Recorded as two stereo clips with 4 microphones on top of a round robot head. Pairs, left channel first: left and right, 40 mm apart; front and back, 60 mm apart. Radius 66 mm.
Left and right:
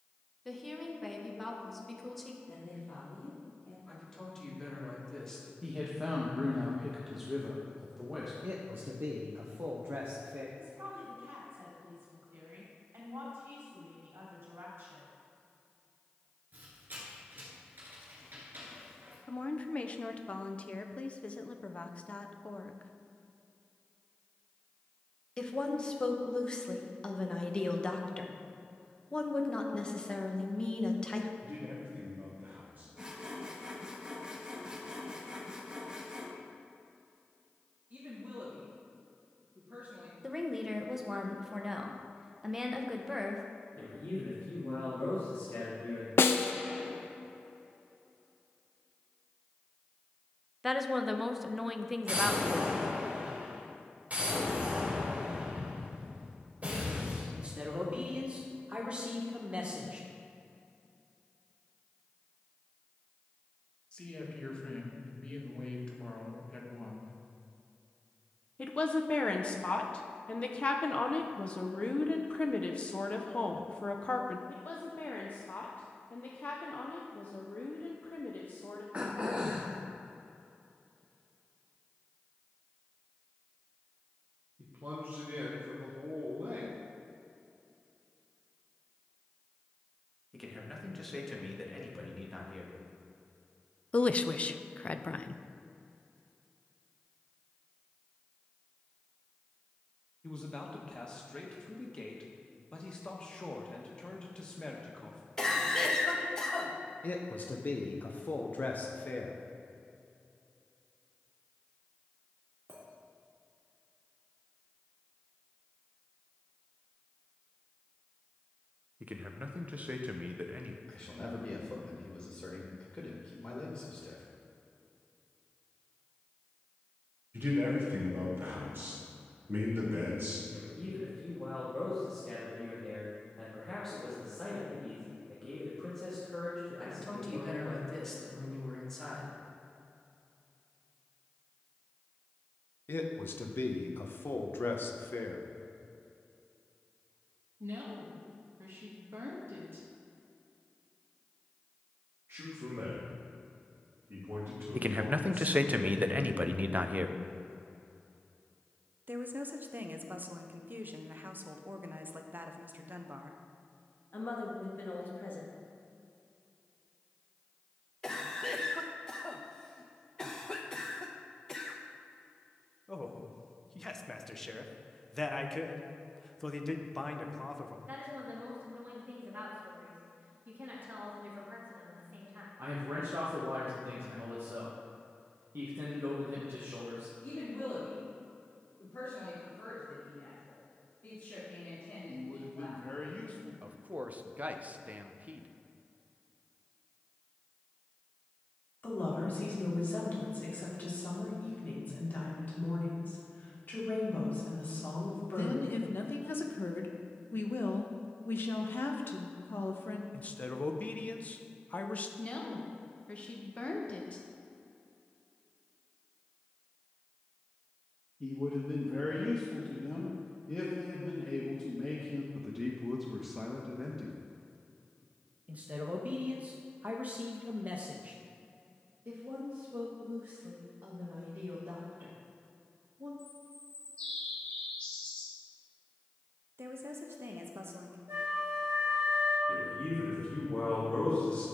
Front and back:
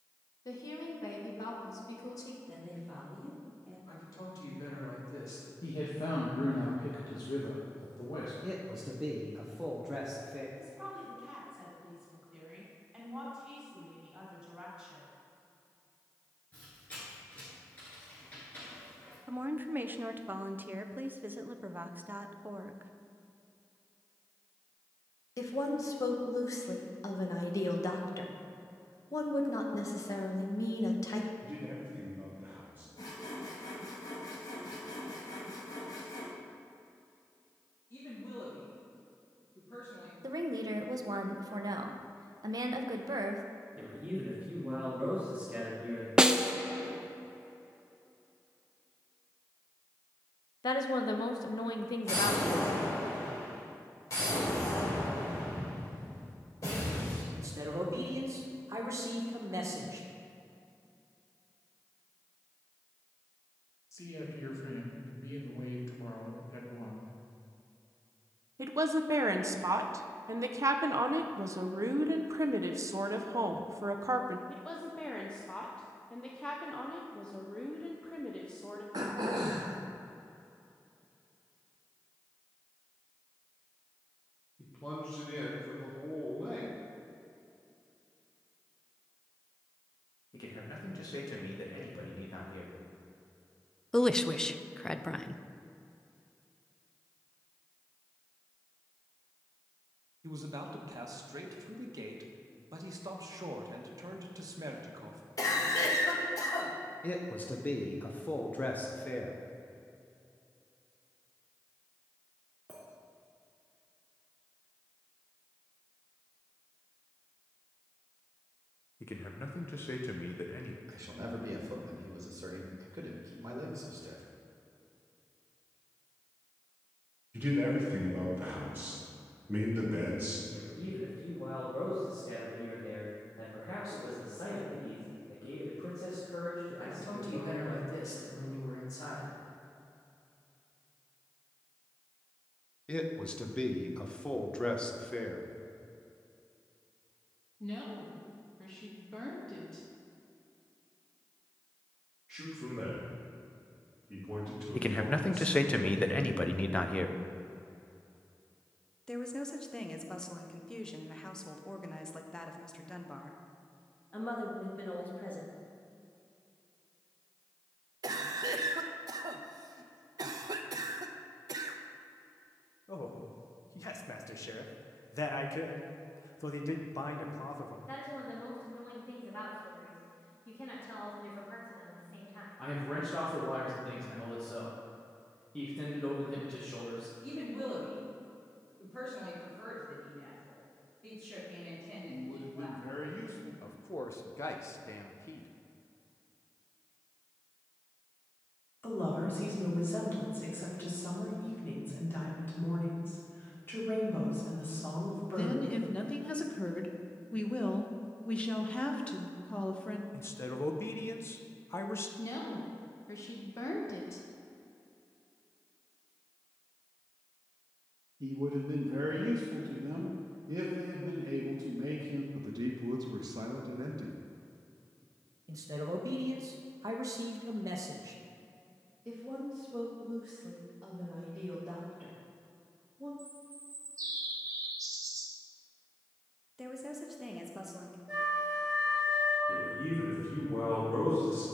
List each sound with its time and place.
0.5 s a woman speaking: 5° left, 1.7 m
2.5 s a woman speaking: 75° left, 3.5 m
3.9 s a man speaking: 15° left, 3 m
5.6 s a man speaking: 5° right, 1.1 m
8.4 s a man speaking: 100° right, 0.9 m
10.6 s a woman speaking: 100° right, 3.5 m
16.5 s a squeak: 70° right, 1.7 m
19.3 s a woman speaking: 135° left, 0.7 m
25.4 s a woman speaking: 25° left, 1.2 m
31.4 s a man speaking: 125° right, 1.6 m
33.0 s sawing: 20° right, 1.5 m
37.9 s a woman speaking: 45° right, 1.8 m
40.2 s a woman speaking: 170° right, 0.7 m
43.8 s a man speaking: 120° left, 3 m
46.2 s a snare drum: 105° left, 0.6 m
50.6 s a woman speaking: 5° right, 0.7 m
52.1 s an explosion: 40° right, 3.5 m
57.4 s a man speaking: 150° right, 1.4 m
63.9 s a man speaking: 30° left, 1.9 m
68.6 s a woman speaking: 150° left, 0.6 m
74.5 s a woman speaking: 70° left, 0.8 m
78.9 s throat clearing: 155° right, 1.1 m
84.6 s a man speaking: 70° right, 1.4 m
90.3 s a man speaking: 10° left, 1.8 m
93.9 s a woman speaking: 75° left, 0.5 m
100.2 s a man speaking: 160° left, 1.1 m
105.4 s a cough: 20° left, 1.8 m
107.0 s a man speaking: 60° left, 0.8 m
112.7 s a clink: 105° right, 2 m
119.0 s a man speaking: 45° right, 0.7 m
120.9 s a man speaking: 150° left, 1.4 m
127.3 s a man speaking: 115° right, 2.5 m
130.5 s a man speaking: 15° left, 1.9 m
136.8 s a man speaking: 15° left, 3.5 m
142.9 s a man speaking: 75° left, 0.9 m
147.6 s a woman speaking: 80° right, 1.3 m
152.3 s a man speaking: 95° right, 2 m
154.8 s a man speaking: 65° right, 0.6 m
159.1 s a woman speaking: 75° right, 0.8 m
164.1 s a woman speaking: 65° left, 1.8 m
168.0 s a cough: 170° left, 0.8 m
172.9 s a man speaking: 10° left, 1.0 m
177.9 s a woman speaking: 55° right, 2.5 m
182.6 s a man speaking: 75° right, 1.2 m
187.2 s a woman speaking: 75° left, 3 m
192.1 s a man speaking: 40° left, 1.5 m
193.6 s a man speaking: 40° right, 0.7 m
198.8 s a woman speaking: 55° left, 3 m
205.3 s a woman speaking: 70° left, 1.0 m
210.1 s a man speaking: 45° left, 0.8 m
212.2 s a woman speaking: 35° left, 0.9 m
218.2 s a man speaking: 155° left, 1.0 m
222.3 s a man speaking: 175° right, 0.8 m
225.5 s a man speaking: 145° right, 1.0 m
229.1 s a woman speaking: 100° right, 1.8 m
233.2 s a bird: 155° left, 1.2 m
236.6 s a woman speaking: 95° right, 0.9 m
238.1 s a flute: 100° right, 1.2 m
239.5 s a man speaking: 45° left, 3 m